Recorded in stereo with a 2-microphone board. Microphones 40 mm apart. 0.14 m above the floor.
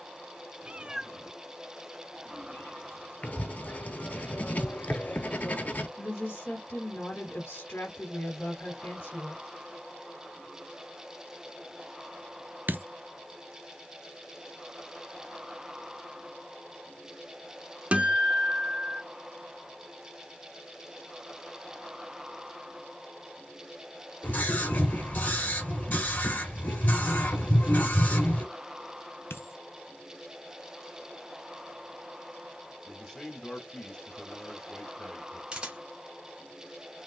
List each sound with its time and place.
0.6 s a cat meowing: 35° right (ahead or behind), 0.6 m; by 3.3 s 70° left (ahead or behind), 1.8 m
3.2 s writing: 40° left (ahead or behind), 0.7 m
6.0 s a woman speaking: 60° left (ahead or behind), 2.5 m
12.7 s a dropped coin: 50° right (ahead or behind), 0.5 m
17.9 s a guitar: 30° right (ahead or behind), 0.7 m
24.2 s a scream: 55° left (ahead or behind), 2.5 m
29.3 s a dropped coin: 75° left (ahead or behind), 0.5 m
32.9 s a man speaking: 20° left (ahead or behind), 1.3 m
35.5 s a camera shutter: 20° right (ahead or behind), 1.7 m